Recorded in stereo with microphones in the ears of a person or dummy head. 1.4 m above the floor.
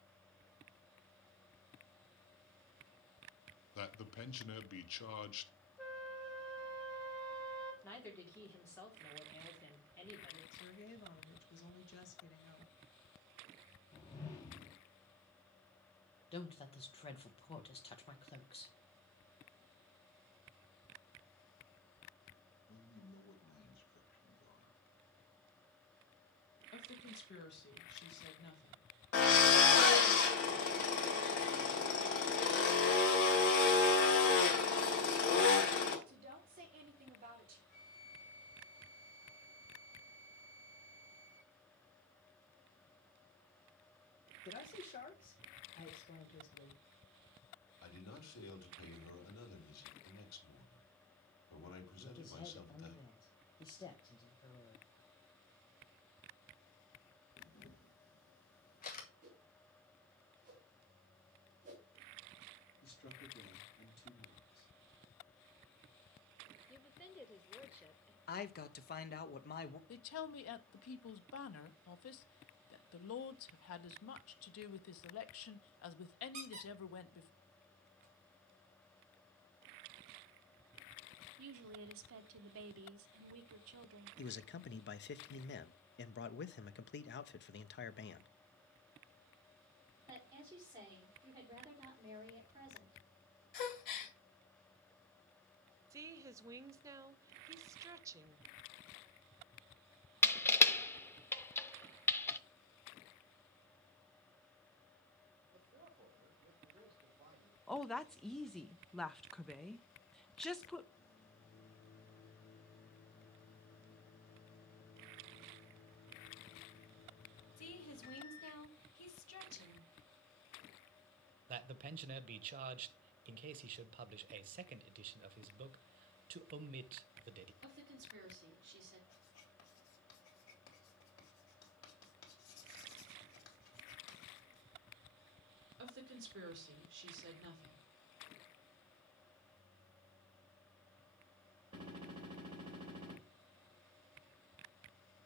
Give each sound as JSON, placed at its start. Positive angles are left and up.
{"t": 3.8, "sound": "a man speaking", "side_deg": 75, "distance_m": 0.8}
{"t": 5.8, "sound": "a flute", "side_deg": 5, "distance_m": 1.6}
{"t": 7.8, "sound": "a woman speaking", "side_deg": 10, "distance_m": 3.0}
{"t": 10.5, "sound": "a woman speaking", "side_deg": 55, "distance_m": 2.5}
{"t": 13.9, "sound": "a whoosh", "side_deg": 15, "distance_m": 0.6}
{"t": 16.3, "sound": "a woman speaking", "side_deg": 30, "distance_m": 1.2}
{"t": 22.7, "sound": "a man speaking", "side_deg": 50, "distance_m": 2.0}
{"t": 26.7, "sound": "a woman speaking", "side_deg": 50, "distance_m": 2.5}
{"t": 29.1, "sound": "a drill", "side_deg": 55, "distance_m": 2.5}
{"t": 36.1, "sound": "a woman speaking", "side_deg": -40, "distance_m": 3.0}
{"t": 37.7, "sound": "a flute", "side_deg": -50, "distance_m": 2.5}
{"t": 44.5, "sound": "a man speaking", "side_deg": 40, "distance_m": 1.2}
{"t": 47.8, "sound": "a man speaking", "side_deg": 85, "distance_m": 2.5}
{"t": 52.0, "sound": "a man speaking", "side_deg": 20, "distance_m": 0.9}
{"t": 57.4, "sound": "a camera shutter", "side_deg": 40, "distance_m": 1.5}
{"t": 59.2, "sound": "a whoosh", "side_deg": -40, "distance_m": 2.5}
{"t": 62.8, "sound": "a man speaking", "side_deg": 45, "distance_m": 3.5}
{"t": 66.7, "sound": "a woman speaking", "side_deg": 5, "distance_m": 0.6}
{"t": 68.3, "sound": "a man speaking", "side_deg": 45, "distance_m": 0.9}
{"t": 69.9, "sound": "a woman speaking", "side_deg": 75, "distance_m": 0.9}
{"t": 76.3, "sound": "a squeak", "side_deg": -40, "distance_m": 2.0}
{"t": 81.4, "sound": "a woman speaking", "side_deg": -70, "distance_m": 0.9}
{"t": 84.2, "sound": "a man speaking", "side_deg": 50, "distance_m": 0.6}
{"t": 90.1, "sound": "a woman speaking", "side_deg": -25, "distance_m": 5.0}
{"t": 93.5, "sound": "a gasp", "side_deg": 50, "distance_m": 2.0}
{"t": 95.9, "sound": "a woman speaking", "side_deg": -20, "distance_m": 0.6}
{"t": 100.2, "sound": "crushing", "side_deg": 10, "distance_m": 0.5}
{"t": 105.5, "sound": "a man speaking", "side_deg": -30, "distance_m": 3.5}
{"t": 107.7, "sound": "a woman speaking", "side_deg": 5, "distance_m": 0.5}
{"t": 110.9, "sound": "a microwave", "side_deg": 45, "distance_m": 0.8}
{"t": 117.6, "sound": "a woman speaking", "side_deg": 75, "distance_m": 1.7}
{"t": 121.5, "sound": "a man speaking", "side_deg": -45, "distance_m": 0.7}
{"t": 127.6, "sound": "a woman speaking", "side_deg": -55, "distance_m": 2.5}
{"t": 129.1, "sound": "writing", "side_deg": 75, "distance_m": 2.5}
{"t": 135.8, "sound": "a woman speaking", "side_deg": -65, "distance_m": 2.0}
{"t": 141.7, "sound": "a gunshot", "side_deg": -30, "distance_m": 3.5}